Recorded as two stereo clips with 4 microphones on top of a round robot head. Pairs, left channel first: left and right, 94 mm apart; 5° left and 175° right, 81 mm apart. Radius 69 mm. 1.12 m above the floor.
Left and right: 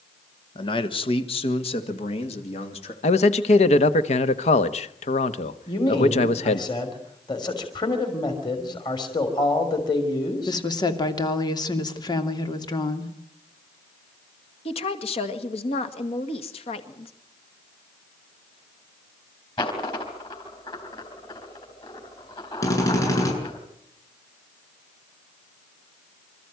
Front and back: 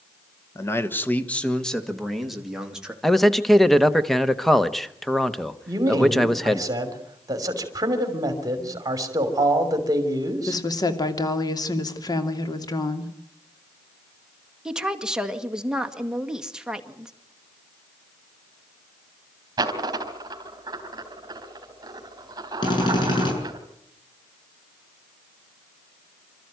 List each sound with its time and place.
0.6 s a man speaking: 60° left, 1.8 m; by 2.9 s 110° left, 3 m
3.0 s a man speaking: 95° left, 1.2 m
5.7 s a man speaking: 145° left, 3 m
10.5 s a woman speaking: 45° left, 2.5 m
14.7 s a woman speaking: 105° left, 2.0 m
19.6 s a dropped coin: 145° left, 3.5 m
22.6 s a drill: 35° left, 7.5 m